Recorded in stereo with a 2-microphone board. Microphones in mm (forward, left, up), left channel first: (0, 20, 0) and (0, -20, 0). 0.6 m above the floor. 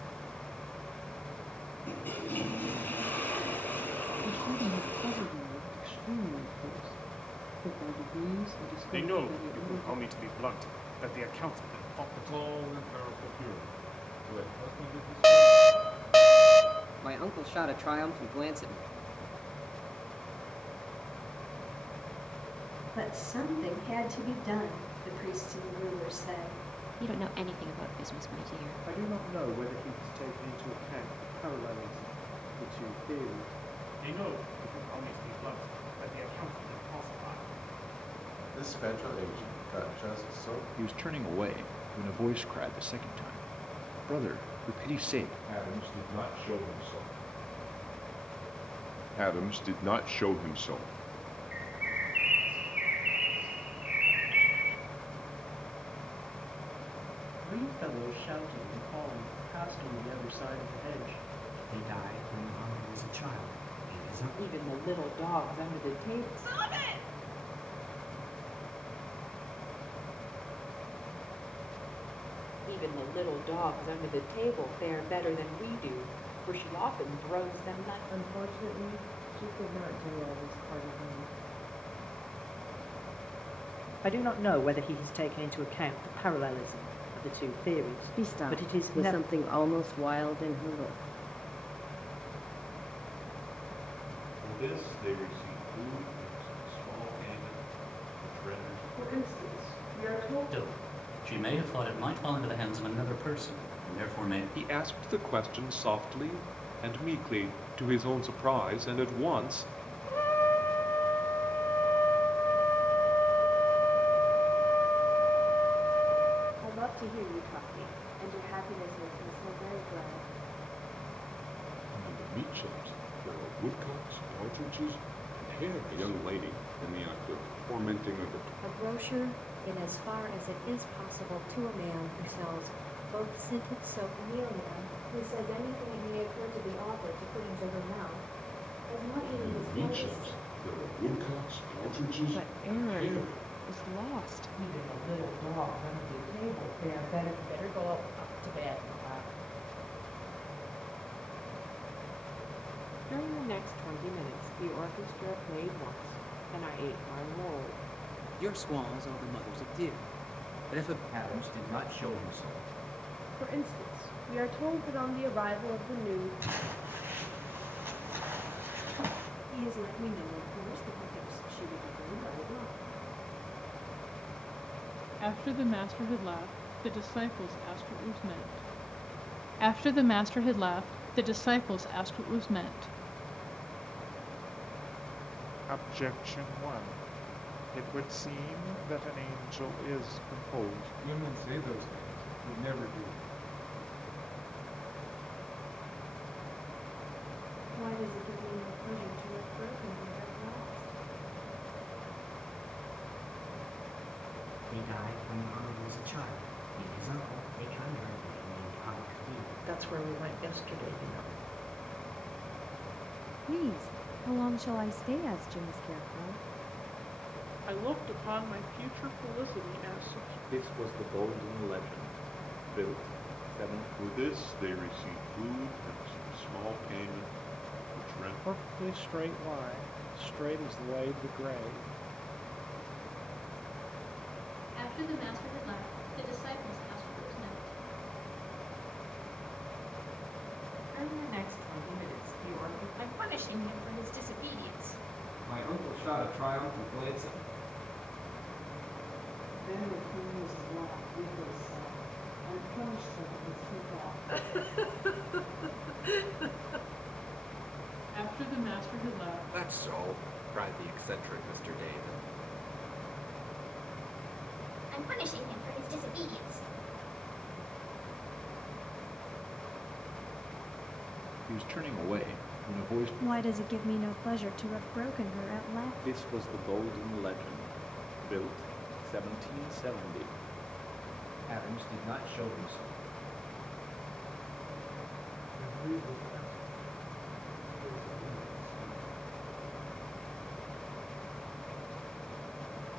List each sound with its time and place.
1.9 s a toilet flushing: 50° left (ahead or behind), 4.5 m
4.2 s a woman speaking: 30° right (ahead or behind), 1.1 m
8.9 s a man speaking: 10° left (ahead or behind), 1.3 m
12.2 s a man speaking: 35° right (ahead or behind), 2 m
15.2 s an alarm: centre (ahead or behind), 0.6 m
17.0 s a man speaking: 15° right (ahead or behind), 0.9 m
22.9 s a woman speaking: 15° right (ahead or behind), 5 m
27.0 s a woman speaking: 5° right (ahead or behind), 0.9 m
28.9 s a man speaking: 30° right (ahead or behind), 1.4 m
34.0 s a man speaking: 55° right (ahead or behind), 4.5 m
38.5 s a man speaking: 20° left (ahead or behind), 4 m
40.8 s a man speaking: 30° right (ahead or behind), 0.9 m
45.5 s a man speaking: 30° right (ahead or behind), 4 m
49.2 s a man speaking: 20° left (ahead or behind), 0.8 m
51.5 s a bird: 35° right (ahead or behind), 3 m
57.4 s a woman speaking: 40° right (ahead or behind), 3 m
61.7 s a man speaking: 70° right (ahead or behind), 4.5 m
64.4 s a woman speaking: 50° left (ahead or behind), 2 m
66.4 s a shout: 70° right (ahead or behind), 4 m
72.7 s a woman speaking: 55° left (ahead or behind), 2 m
78.1 s a woman speaking: 40° right (ahead or behind), 2 m
84.0 s a man speaking: 45° left (ahead or behind), 1.0 m
88.2 s a woman speaking: 20° left (ahead or behind), 0.7 m
94.4 s a man speaking: 35° right (ahead or behind), 7 m
99.0 s a woman speaking: 15° right (ahead or behind), 7.5 m
100.5 s a man speaking: 10° left (ahead or behind), 4 m
104.5 s a man speaking: 30° right (ahead or behind), 1.4 m
110.1 s a trumpet: 70° left (ahead or behind), 0.8 m
116.6 s a woman speaking: 45° right (ahead or behind), 1.8 m
121.9 s a man speaking: 55° right (ahead or behind), 1.3 m
125.9 s a man speaking: 50° right (ahead or behind), 1.5 m
128.6 s a woman speaking: 50° right (ahead or behind), 2 m
134.2 s a woman speaking: 60° right (ahead or behind), 2 m
139.3 s a man speaking: 25° left (ahead or behind), 10 m
142.3 s a woman speaking: 10° left (ahead or behind), 0.5 m
144.6 s a woman speaking: 15° left (ahead or behind), 4 m
147.4 s a woman speaking: 40° right (ahead or behind), 3 m
153.1 s a woman speaking: 40° left (ahead or behind), 1.0 m
158.4 s a man speaking: centre (ahead or behind), 1.0 m
161.1 s a man speaking: 70° right (ahead or behind), 5 m
163.4 s a woman speaking: 30° right (ahead or behind), 1.0 m
166.4 s crumpling: 65° right (ahead or behind), 4.5 m
169.5 s a woman speaking: 25° right (ahead or behind), 8 m
175.2 s a woman speaking: centre (ahead or behind), 0.6 m
179.6 s a woman speaking: 5° left (ahead or behind), 0.5 m
185.7 s a man speaking: 5° left (ahead or behind), 0.7 m
191.0 s a man speaking: 70° right (ahead or behind), 3.5 m
197.7 s a woman speaking: 45° right (ahead or behind), 2.5 m
204.7 s a man speaking: 40° right (ahead or behind), 6.5 m
209.7 s a woman speaking: 60° right (ahead or behind), 2.5 m
213.5 s a woman speaking: 5° right (ahead or behind), 0.6 m
217.7 s a woman speaking: 50° right (ahead or behind), 1.4 m
220.5 s a man speaking: 40° right (ahead or behind), 1.5 m
224.0 s a man speaking: 25° right (ahead or behind), 1.4 m
228.4 s a man speaking: 20° right (ahead or behind), 0.6 m
234.8 s a woman speaking: 10° left (ahead or behind), 7 m
240.9 s a woman speaking: 60° right (ahead or behind), 4 m
243.0 s a woman speaking: 70° right (ahead or behind), 3 m
245.5 s a man speaking: 30° right (ahead or behind), 5.5 m
249.6 s a woman speaking: 15° right (ahead or behind), 9 m
254.3 s a giggle: 50° left (ahead or behind), 1.4 m
258.1 s a woman speaking: centre (ahead or behind), 6 m
259.5 s a man speaking: 50° right (ahead or behind), 2.0 m
264.9 s a woman speaking: 30° right (ahead or behind), 4 m
271.5 s a man speaking: 30° right (ahead or behind), 1.4 m
273.2 s a woman speaking: 10° left (ahead or behind), 0.8 m
276.0 s a man speaking: 10° right (ahead or behind), 1.4 m
281.5 s a man speaking: 40° right (ahead or behind), 3 m
285.6 s a man speaking: 65° right (ahead or behind), 3 m